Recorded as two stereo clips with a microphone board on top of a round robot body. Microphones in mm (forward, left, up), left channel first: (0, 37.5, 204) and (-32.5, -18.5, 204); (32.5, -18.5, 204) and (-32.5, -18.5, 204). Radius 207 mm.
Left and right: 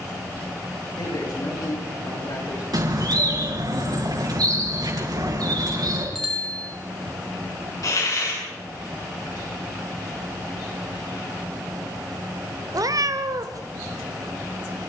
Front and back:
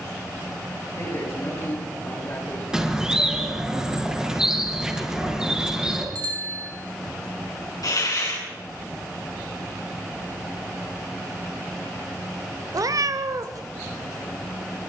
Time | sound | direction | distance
1.0 | a man speaking | 45° left | 8.5 m
2.7 | a bird | 100° right | 6 m
6.2 | a bicycle bell | 150° left | 5 m
7.8 | a hiss | 30° left | 7.5 m
12.7 | a cat meowing | 150° right | 1.2 m